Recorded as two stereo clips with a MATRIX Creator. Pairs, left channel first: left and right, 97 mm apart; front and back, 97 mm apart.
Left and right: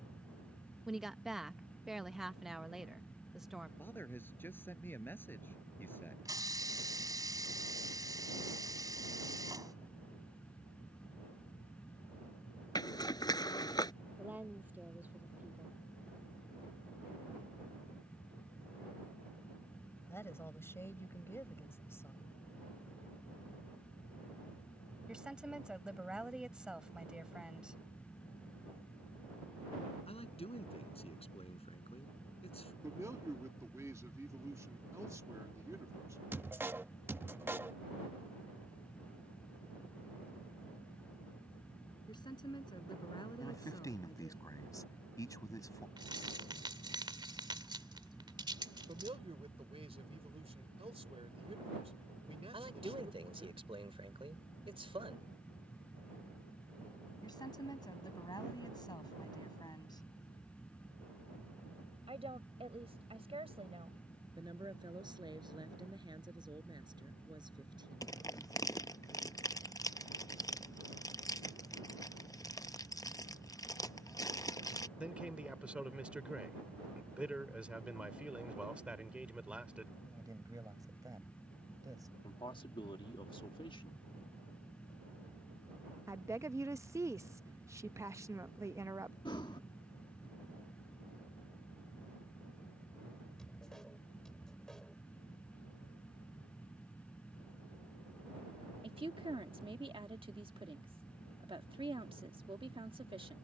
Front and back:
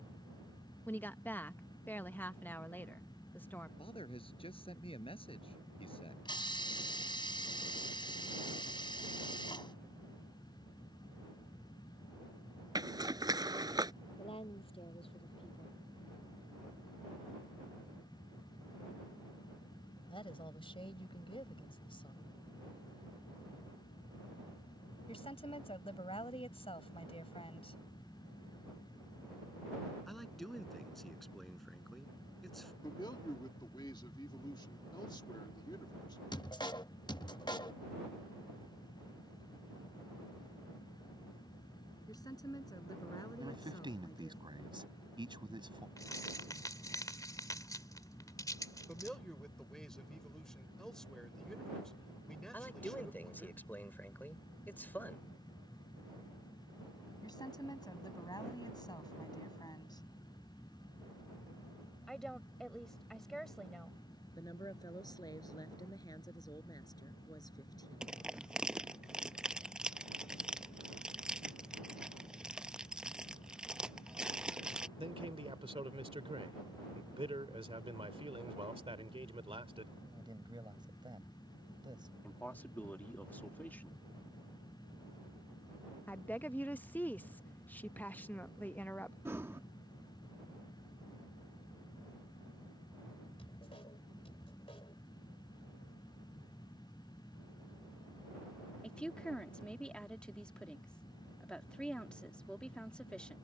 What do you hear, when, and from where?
0.9 s a woman speaking: 10° right
3.8 s a man speaking: 20° left
6.2 s a hiss: 40° right
12.8 s a zipper: 135° left
14.2 s a woman speaking: 15° right
20.1 s a woman speaking: 25° left
25.1 s a woman speaking: 10° right
30.1 s a man speaking: 85° left
32.8 s a man speaking: 35° right
36.3 s a man speaking: 25° right
42.1 s a woman speaking: 50° left
43.4 s a man speaking: 145° left
46.0 s keys jangling: 50° right
48.9 s a man speaking: 85° right
52.5 s a man speaking: 70° right
57.2 s a woman speaking: 45° left
62.1 s a woman speaking: 85° right
64.4 s a woman speaking: 50° right
68.0 s crushing: 105° left
75.0 s a man speaking: 170° right
80.0 s a man speaking: 140° right
82.2 s a man speaking: 70° left
86.1 s a woman speaking: 60° right
89.2 s breathing: 120° left
93.4 s a man speaking: 5° left
98.8 s a woman speaking: 80° right